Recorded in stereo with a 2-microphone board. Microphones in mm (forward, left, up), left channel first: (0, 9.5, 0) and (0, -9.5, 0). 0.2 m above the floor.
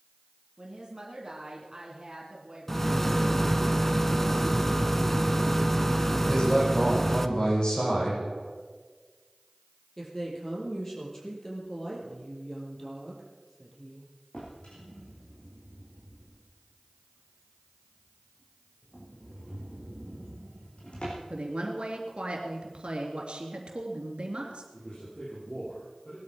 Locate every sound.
0.6 s a woman speaking: 20° right (ahead or behind), 2.5 m
2.7 s a rattle: 15° left (ahead or behind), 0.8 m
6.3 s a man speaking: 45° left (ahead or behind), 8.5 m
10.0 s a woman speaking: 25° left (ahead or behind), 6 m
14.3 s a drawer: 70° left (ahead or behind), 6.5 m
21.3 s a woman speaking: 60° right (ahead or behind), 3.5 m
24.7 s a man speaking: 80° left, 8.5 m